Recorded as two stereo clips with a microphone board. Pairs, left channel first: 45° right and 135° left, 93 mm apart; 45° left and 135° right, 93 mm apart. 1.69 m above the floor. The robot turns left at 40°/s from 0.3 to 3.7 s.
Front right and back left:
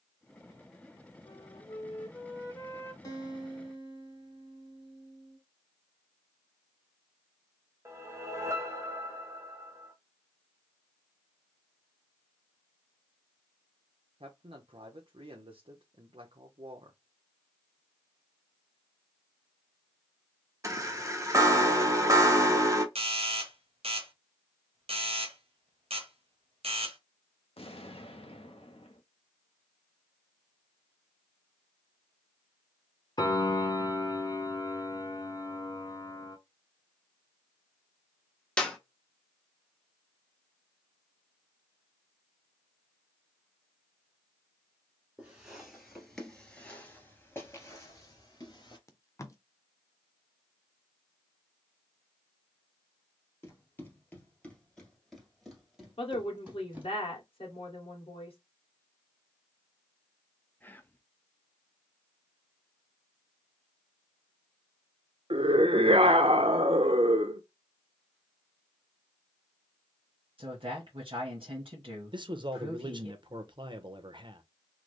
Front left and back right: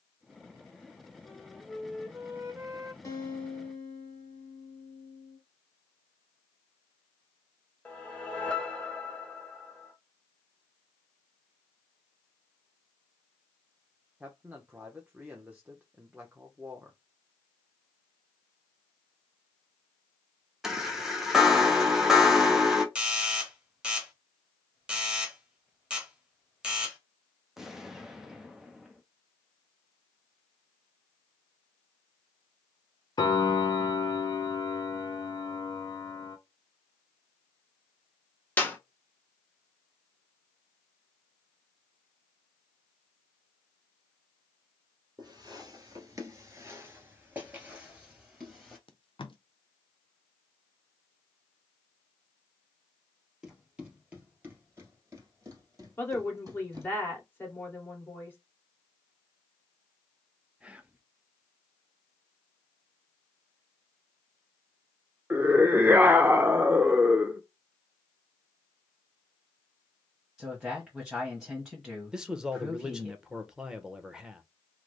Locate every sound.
1.2 s a flute: 30° right, 1.1 m; by 2.9 s 100° right, 1.1 m
3.0 s a guitar: straight ahead, 2.5 m; by 5.4 s 30° right, 2.5 m
7.8 s a whoosh: 110° left, 0.9 m
14.2 s a man speaking: 150° left, 0.7 m
20.6 s a chime: 145° left, 0.8 m
22.9 s a doorbell: 145° left, 1.0 m
27.6 s an explosion: 50° right, 0.7 m
33.2 s a piano: straight ahead, 0.9 m
38.6 s a clap: 15° left, 0.8 m
45.2 s footsteps: 150° right, 2 m; by 48.8 s 40° right, 2 m
48.9 s tape being pulled: 15° left, 0.7 m
53.4 s running footsteps: 60° right, 1.8 m; by 56.9 s 160° right, 2.5 m
56.0 s a woman speaking: 25° right, 1.8 m
60.6 s whispering: 80° right, 0.6 m
65.3 s a scream: 155° left, 0.8 m
70.4 s a man speaking: 140° left, 1.1 m
72.1 s a man speaking: 145° left, 0.8 m